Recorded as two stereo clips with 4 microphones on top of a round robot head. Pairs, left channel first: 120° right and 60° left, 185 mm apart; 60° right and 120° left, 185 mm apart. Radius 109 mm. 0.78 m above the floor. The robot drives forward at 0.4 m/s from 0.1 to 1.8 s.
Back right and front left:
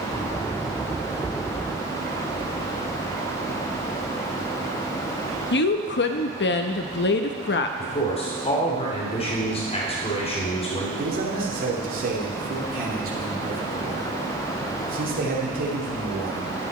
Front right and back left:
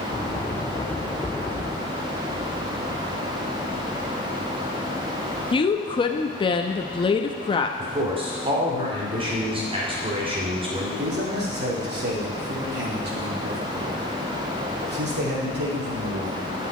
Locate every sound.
5.5 s a woman speaking: 120° right, 0.7 m
7.8 s a man speaking: straight behind, 3 m
11.0 s a man speaking: 95° left, 3 m